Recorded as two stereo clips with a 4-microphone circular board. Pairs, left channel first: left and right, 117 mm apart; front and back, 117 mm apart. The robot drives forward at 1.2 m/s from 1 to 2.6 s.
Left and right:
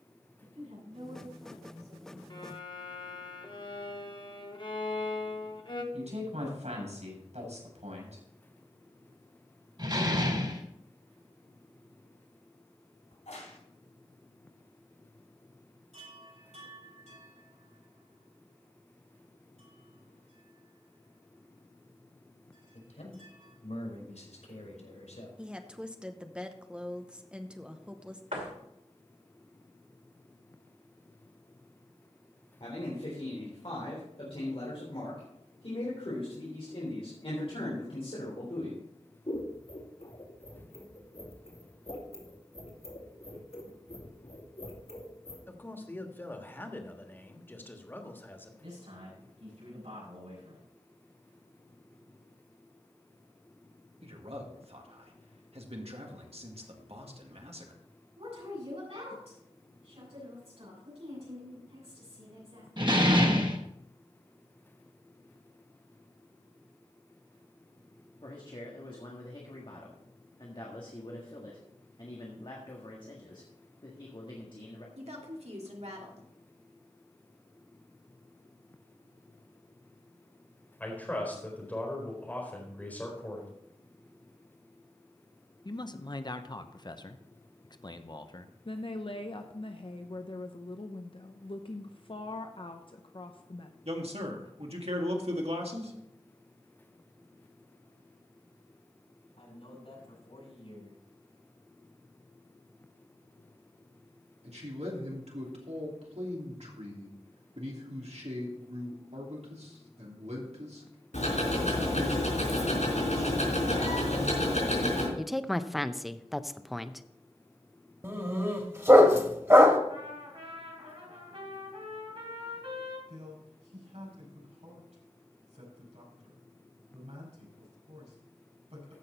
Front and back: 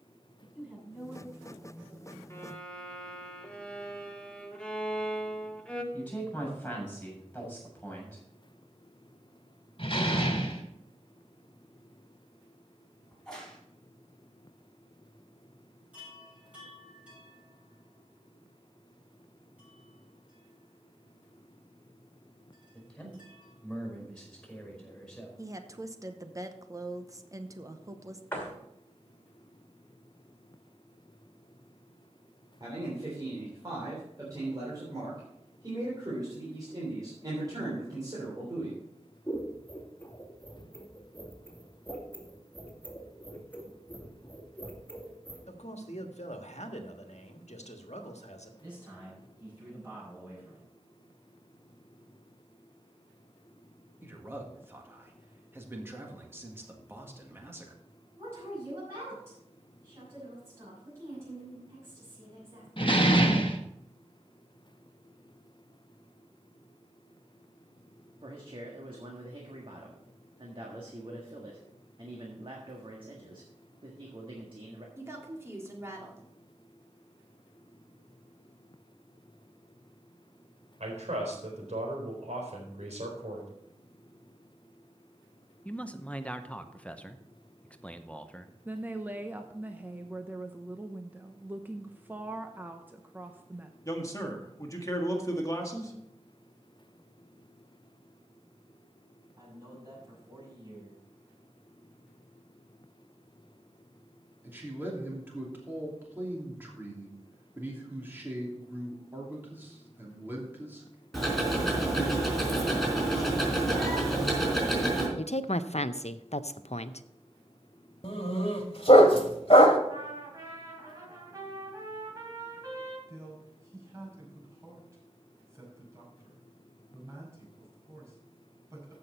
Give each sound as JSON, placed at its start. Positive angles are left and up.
{"t": 0.4, "sound": "a woman speaking", "azimuth_deg": -95, "distance_m": 7.0}
{"t": 2.3, "sound": "a violin", "azimuth_deg": 55, "distance_m": 1.2}
{"t": 5.9, "sound": "a woman speaking", "azimuth_deg": -80, "distance_m": 7.0}
{"t": 9.8, "sound": "a door slam", "azimuth_deg": -40, "distance_m": 2.0}
{"t": 13.1, "sound": "a crack", "azimuth_deg": 85, "distance_m": 3.5}
{"t": 15.9, "sound": "a chime", "azimuth_deg": -100, "distance_m": 7.0}
{"t": 22.7, "sound": "a man speaking", "azimuth_deg": 85, "distance_m": 5.5}
{"t": 25.4, "sound": "a woman speaking", "azimuth_deg": -160, "distance_m": 0.8}
{"t": 28.3, "sound": "a door slam", "azimuth_deg": -70, "distance_m": 2.5}
{"t": 32.6, "sound": "a man speaking", "azimuth_deg": 125, "distance_m": 3.5}
{"t": 39.3, "sound": "scissors", "azimuth_deg": 75, "distance_m": 2.0}
{"t": 45.5, "sound": "a man speaking", "azimuth_deg": 20, "distance_m": 1.4}
{"t": 48.6, "sound": "a man speaking", "azimuth_deg": -105, "distance_m": 7.0}
{"t": 54.0, "sound": "a man speaking", "azimuth_deg": -110, "distance_m": 1.9}
{"t": 58.2, "sound": "a woman speaking", "azimuth_deg": -110, "distance_m": 5.5}
{"t": 62.8, "sound": "a door slam", "azimuth_deg": -40, "distance_m": 1.3}
{"t": 68.2, "sound": "a man speaking", "azimuth_deg": 135, "distance_m": 1.6}
{"t": 75.0, "sound": "a woman speaking", "azimuth_deg": -115, "distance_m": 2.5}
{"t": 80.8, "sound": "a man speaking", "azimuth_deg": 165, "distance_m": 4.0}
{"t": 85.7, "sound": "a man speaking", "azimuth_deg": 75, "distance_m": 0.7}
{"t": 88.7, "sound": "a woman speaking", "azimuth_deg": 110, "distance_m": 0.6}
{"t": 93.8, "sound": "a man speaking", "azimuth_deg": -60, "distance_m": 1.8}
{"t": 99.4, "sound": "a man speaking", "azimuth_deg": 125, "distance_m": 7.0}
{"t": 104.4, "sound": "a man speaking", "azimuth_deg": -110, "distance_m": 3.0}
{"t": 111.1, "sound": "ticking", "azimuth_deg": 90, "distance_m": 4.5}
{"t": 115.2, "sound": "a woman speaking", "azimuth_deg": 0, "distance_m": 0.5}
{"t": 118.0, "sound": "a dog barking", "azimuth_deg": -25, "distance_m": 1.4}
{"t": 119.9, "sound": "a trumpet", "azimuth_deg": -120, "distance_m": 3.0}
{"t": 123.1, "sound": "a man speaking", "azimuth_deg": -115, "distance_m": 5.5}